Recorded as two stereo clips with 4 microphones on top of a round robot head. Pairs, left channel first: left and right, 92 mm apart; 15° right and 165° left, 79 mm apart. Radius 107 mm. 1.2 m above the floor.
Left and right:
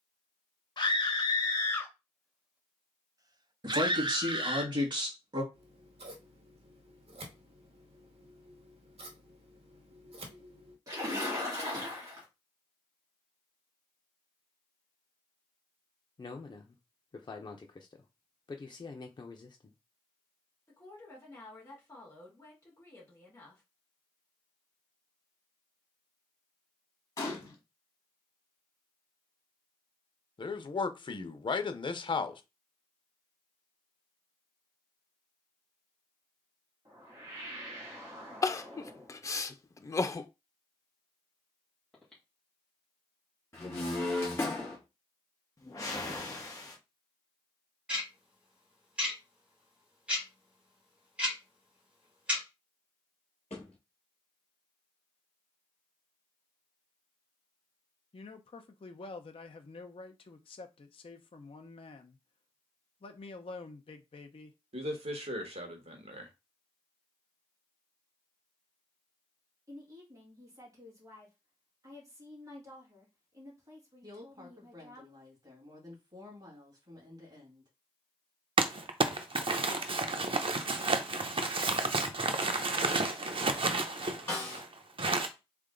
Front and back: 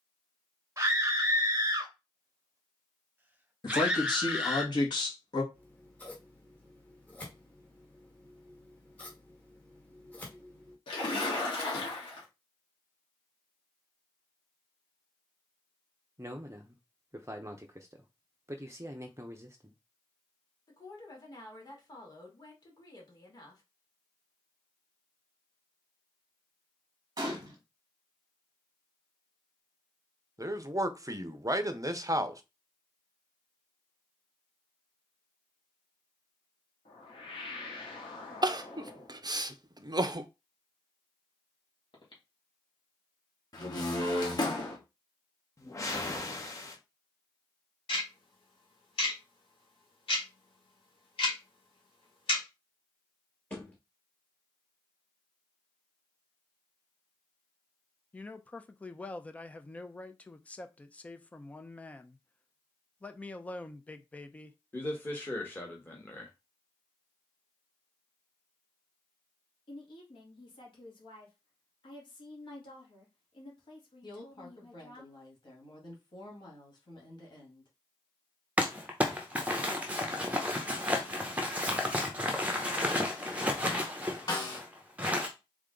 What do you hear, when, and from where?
0.8 s a scream: 120° left, 1.2 m; by 4.6 s 105° right, 1.5 m
3.6 s a man speaking: 45° right, 1.5 m
5.5 s scissors: 85° right, 1.3 m
10.9 s a splash: 30° right, 2 m
16.2 s a man speaking: 120° left, 0.7 m
20.7 s a woman speaking: 25° left, 2.5 m
27.2 s a gunshot: 135° left, 1.1 m
30.4 s a man speaking: 120° left, 0.7 m
36.9 s a whoosh: 30° right, 0.9 m
38.4 s crying: 140° left, 0.5 m
41.9 s breathing: 10° left, 1.8 m
43.5 s a door slam: 20° left, 1.8 m
45.6 s a whoosh: 35° left, 1.4 m
47.9 s ticking: 10° right, 2.0 m
53.5 s a thud: 55° left, 1.7 m
58.1 s a man speaking: 60° left, 0.6 m
64.7 s a man speaking: 85° right, 1.3 m
69.7 s a woman speaking: 35° right, 2 m
74.0 s a woman speaking: 40° right, 2.5 m
78.6 s crumpling: 120° right, 0.5 m
84.3 s a snare drum: 20° left, 3 m